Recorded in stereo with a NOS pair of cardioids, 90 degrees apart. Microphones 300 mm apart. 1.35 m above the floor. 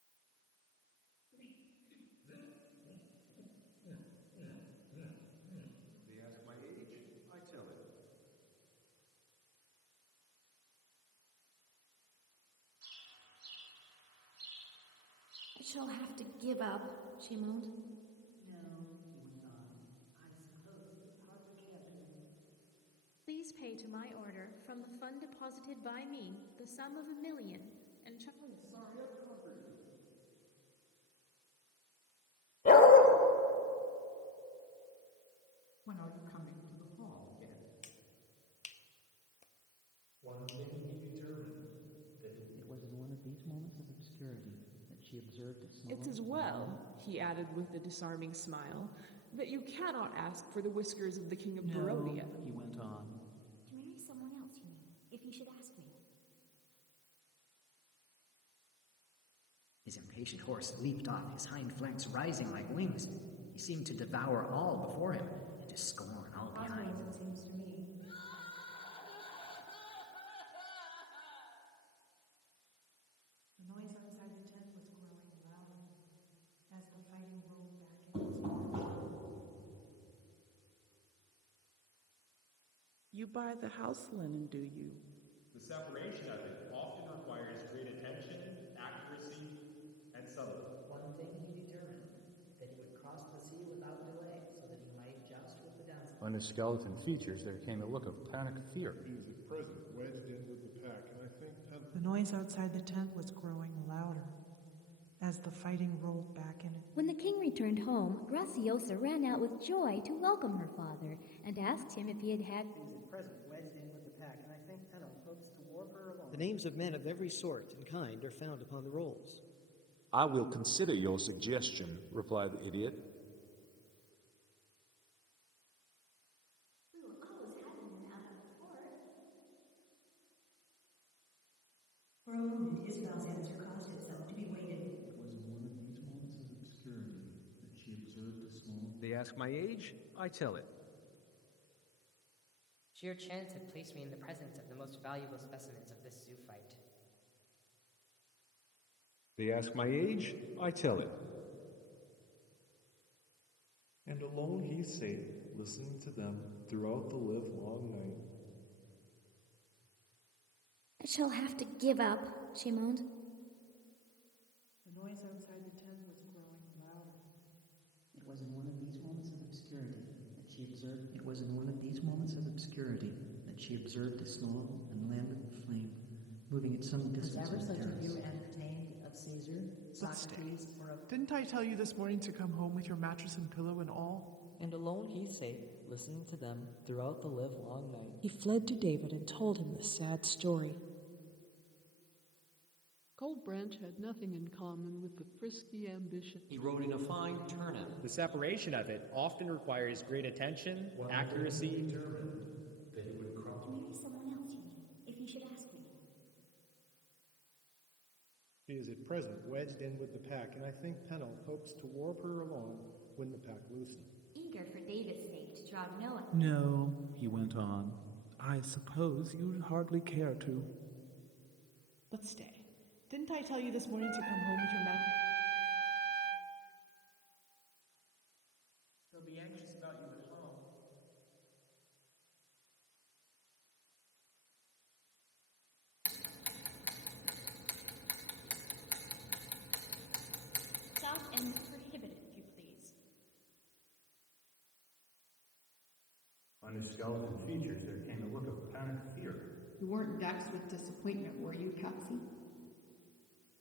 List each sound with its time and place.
1.3 s a squeak: 30° left, 4 m
6.1 s a man speaking: 55° right, 3 m
12.8 s a bird: 60° right, 5.5 m
15.6 s a woman speaking: 55° right, 1.7 m
18.4 s a man speaking: 60° right, 4.5 m
23.3 s a woman speaking: 30° left, 1.0 m
28.4 s a man speaking: 65° right, 2.5 m
32.6 s a dog barking: 30° left, 2.5 m
35.9 s a man speaking: 45° left, 2.5 m
37.8 s a finger snap: 25° left, 0.8 m
40.2 s a man speaking: 30° right, 7 m
42.5 s a man speaking: 5° right, 1.2 m
45.9 s a woman speaking: 35° right, 0.7 m
51.6 s a man speaking: straight ahead, 1.7 m
53.7 s a woman speaking: 55° right, 1.1 m
59.9 s a man speaking: 50° left, 1.5 m
66.4 s a woman speaking: 60° right, 3 m
68.0 s crying: 20° left, 2 m
73.6 s a woman speaking: 65° right, 3 m
78.1 s knocking: 20° right, 6.5 m
83.1 s a woman speaking: 40° right, 0.5 m
85.5 s a man speaking: 50° left, 2.5 m
90.9 s a man speaking: 30° right, 4.5 m
96.2 s a man speaking: 15° right, 0.9 m
99.0 s a man speaking: 25° right, 2 m
101.9 s a woman speaking: 65° right, 1.1 m
107.0 s a woman speaking: 30° left, 0.7 m
112.7 s a man speaking: 10° left, 2.5 m
116.3 s a man speaking: 25° left, 0.5 m
120.1 s a man speaking: 15° right, 0.6 m
126.9 s a woman speaking: 60° right, 5.5 m
132.3 s a woman speaking: 20° left, 6.5 m
135.0 s a man speaking: 10° left, 2.5 m
139.0 s a man speaking: 50° left, 0.5 m
142.9 s a man speaking: straight ahead, 1.5 m
149.4 s a man speaking: 25° left, 0.8 m
154.1 s a man speaking: 25° left, 1.5 m
161.0 s a woman speaking: 30° right, 0.7 m
164.8 s a woman speaking: 25° left, 2.5 m
168.1 s a man speaking: 15° right, 2.5 m
171.1 s a man speaking: 55° right, 1.4 m
177.2 s a woman speaking: 35° left, 1.4 m
180.0 s a woman speaking: 60° right, 0.8 m
184.6 s a man speaking: 20° left, 1.1 m
188.2 s a woman speaking: 20° right, 0.6 m
193.2 s a woman speaking: 5° right, 0.5 m
196.5 s a man speaking: 65° right, 1.6 m
198.0 s a man speaking: 30° right, 0.6 m
200.9 s a man speaking: 40° right, 5 m
203.6 s a woman speaking: 40° right, 2.5 m
208.7 s a man speaking: 25° right, 1.0 m
214.3 s a woman speaking: 55° right, 2 m
216.3 s a man speaking: 45° right, 0.7 m
222.1 s a woman speaking: 20° right, 1.3 m
224.0 s a trumpet: 35° right, 0.7 m
229.1 s a woman speaking: 45° left, 2.5 m
236.1 s ticking: 5° left, 2.0 m
241.0 s a woman speaking: 25° left, 1.5 m
246.6 s a man speaking: 5° left, 3.5 m
249.8 s a woman speaking: 25° left, 1.9 m